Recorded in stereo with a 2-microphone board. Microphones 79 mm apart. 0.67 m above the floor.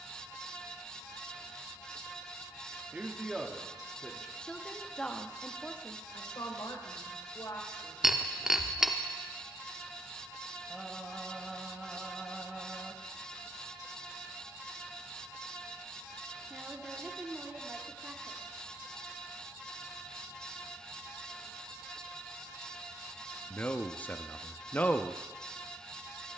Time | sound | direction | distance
2.9 | a man speaking | 20° right (ahead or behind) | 1.2 m
4.4 | a woman speaking | 10° left (ahead or behind) | 0.9 m
6.1 | a woman speaking | 60° left (ahead or behind) | 3 m
8.0 | breaking glass | 5° right (ahead or behind) | 0.8 m
10.7 | singing | 5° right (ahead or behind) | 1.5 m
16.5 | a woman speaking | 15° right (ahead or behind) | 1.4 m
23.5 | a man speaking | 20° left (ahead or behind) | 0.5 m